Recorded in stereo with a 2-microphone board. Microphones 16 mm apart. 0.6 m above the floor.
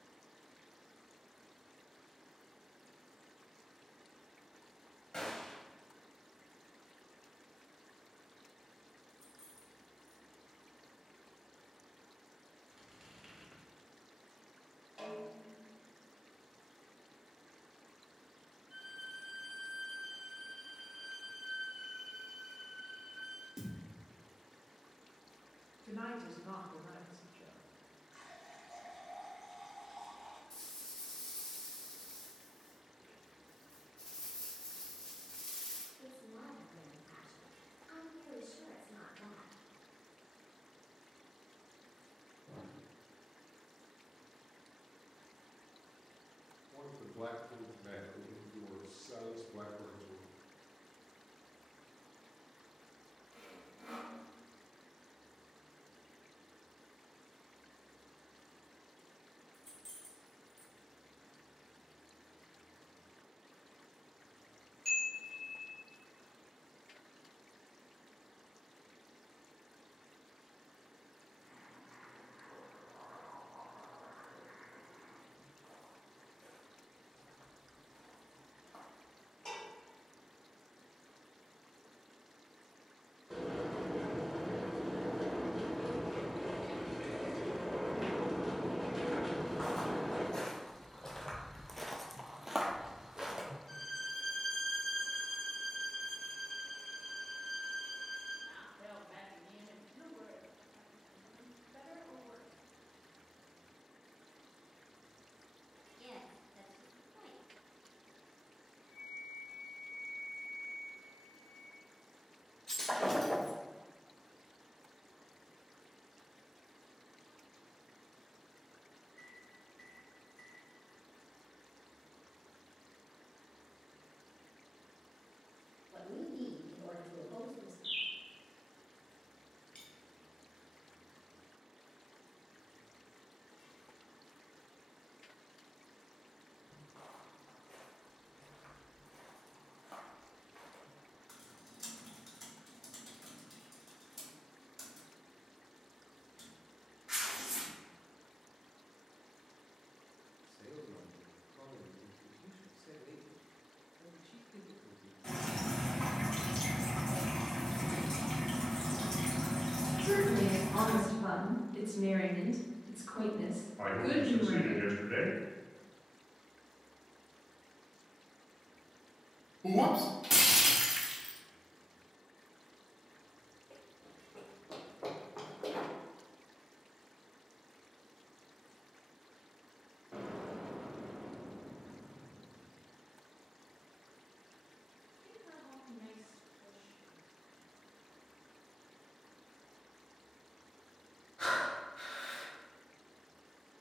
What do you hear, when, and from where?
5.1 s a gunshot: 55° left (ahead or behind), 0.7 m
9.1 s keys jangling: 25° right (ahead or behind), 1.1 m
12.7 s a squeak: 30° right (ahead or behind), 1.0 m
15.0 s a snare drum: 35° right (ahead or behind), 1.3 m
18.7 s a violin: 30° right (ahead or behind), 1.4 m
23.6 s a thud: 35° right (ahead or behind), 0.6 m
25.8 s a woman speaking: 25° right (ahead or behind), 0.6 m
28.1 s a running tap: 30° right (ahead or behind), 1.5 m
30.5 s a rattle: 45° left (ahead or behind), 1.2 m
36.0 s a woman speaking: 55° left (ahead or behind), 1.3 m
42.5 s a thud: 80° left, 1.6 m
46.7 s a man speaking: 15° left (ahead or behind), 0.6 m
53.3 s sawing: 25° right (ahead or behind), 1.1 m
59.5 s keys jangling: 25° left (ahead or behind), 0.7 m
64.8 s a chime: 20° left (ahead or behind), 1.4 m
71.4 s boiling: 15° right (ahead or behind), 1.5 m
75.3 s footsteps: 10° left (ahead or behind), 1.0 m; by 79.2 s 45° left (ahead or behind), 1.7 m
79.5 s dishes clattering: 45° left (ahead or behind), 1.9 m
83.3 s boiling: 5° right (ahead or behind), 1.6 m
89.3 s footsteps: 55° left (ahead or behind), 1.7 m; by 93.6 s 45° right (ahead or behind), 1.1 m
93.7 s a violin: 25° left (ahead or behind), 0.7 m
98.4 s a woman speaking: 25° right (ahead or behind), 0.7 m
99.9 s a woman speaking: centre (ahead or behind), 0.9 m
106.0 s a woman speaking: 30° right (ahead or behind), 0.7 m
108.9 s a flute: 5° right (ahead or behind), 1.5 m
112.7 s breaking glass: 35° left (ahead or behind), 1.6 m
119.2 s a microwave: 55° left (ahead or behind), 2.0 m
125.9 s a woman speaking: 30° right (ahead or behind), 1.4 m
127.8 s a bird: 5° left (ahead or behind), 1.1 m
129.8 s a dropped coin: 60° left (ahead or behind), 1.0 m
136.7 s footsteps: 65° left (ahead or behind), 1.2 m; by 141.2 s 15° right (ahead or behind), 1.7 m
141.3 s typing on a keyboard: centre (ahead or behind), 1.6 m
147.1 s tearing paper: 25° right (ahead or behind), 0.9 m
150.4 s a man speaking: 20° left (ahead or behind), 0.6 m
155.2 s dripping: 50° left (ahead or behind), 0.9 m
160.0 s a woman speaking: 5° left (ahead or behind), 1.6 m
163.8 s a man speaking: 35° right (ahead or behind), 1.2 m
169.6 s breaking glass: 15° right (ahead or behind), 0.5 m
173.7 s running footsteps: 60° left (ahead or behind), 1.8 m; by 175.9 s 10° right (ahead or behind), 1.7 m
180.1 s an explosion: 55° right (ahead or behind), 0.5 m
185.2 s a woman speaking: 25° right (ahead or behind), 1.2 m
191.4 s breathing: 85° left, 1.4 m